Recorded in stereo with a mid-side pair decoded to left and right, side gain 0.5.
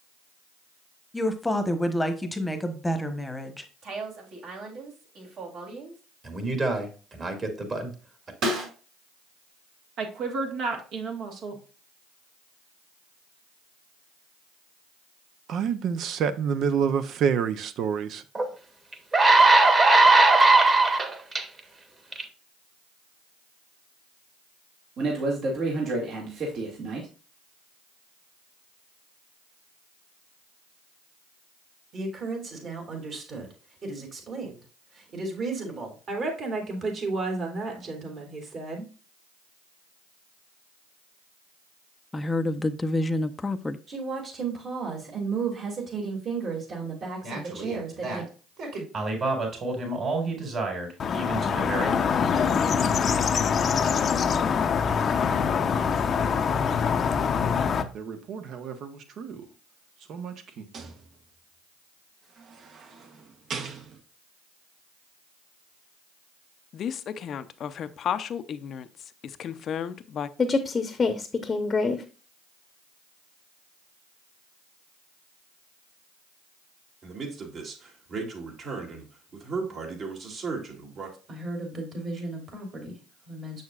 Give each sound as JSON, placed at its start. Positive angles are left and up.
{"t": 1.1, "sound": "a woman speaking", "azimuth_deg": 10, "distance_m": 1.0}
{"t": 3.8, "sound": "a woman speaking", "azimuth_deg": -65, "distance_m": 3.0}
{"t": 6.2, "sound": "a man speaking", "azimuth_deg": -35, "distance_m": 2.0}
{"t": 8.4, "sound": "a snare drum", "azimuth_deg": -65, "distance_m": 5.0}
{"t": 10.0, "sound": "a woman speaking", "azimuth_deg": -65, "distance_m": 1.7}
{"t": 15.5, "sound": "a man speaking", "azimuth_deg": -65, "distance_m": 0.6}
{"t": 18.4, "sound": "a scream", "azimuth_deg": -30, "distance_m": 1.6}
{"t": 25.0, "sound": "a man speaking", "azimuth_deg": -60, "distance_m": 2.0}
{"t": 31.9, "sound": "a man speaking", "azimuth_deg": -45, "distance_m": 2.5}
{"t": 36.1, "sound": "a woman speaking", "azimuth_deg": -50, "distance_m": 3.0}
{"t": 42.1, "sound": "a woman speaking", "azimuth_deg": 20, "distance_m": 0.5}
{"t": 43.9, "sound": "a woman speaking", "azimuth_deg": -50, "distance_m": 2.5}
{"t": 47.2, "sound": "a man speaking", "azimuth_deg": -65, "distance_m": 4.5}
{"t": 48.9, "sound": "a man speaking", "azimuth_deg": -45, "distance_m": 4.5}
{"t": 51.0, "sound": "a bird", "azimuth_deg": 45, "distance_m": 0.6}
{"t": 57.9, "sound": "a man speaking", "azimuth_deg": -60, "distance_m": 1.1}
{"t": 60.7, "sound": "a rattle", "azimuth_deg": -55, "distance_m": 1.1}
{"t": 66.7, "sound": "a woman speaking", "azimuth_deg": 55, "distance_m": 0.5}
{"t": 70.4, "sound": "a woman speaking", "azimuth_deg": 30, "distance_m": 0.8}
{"t": 77.0, "sound": "a man speaking", "azimuth_deg": -50, "distance_m": 2.5}
{"t": 81.3, "sound": "a woman speaking", "azimuth_deg": -40, "distance_m": 3.0}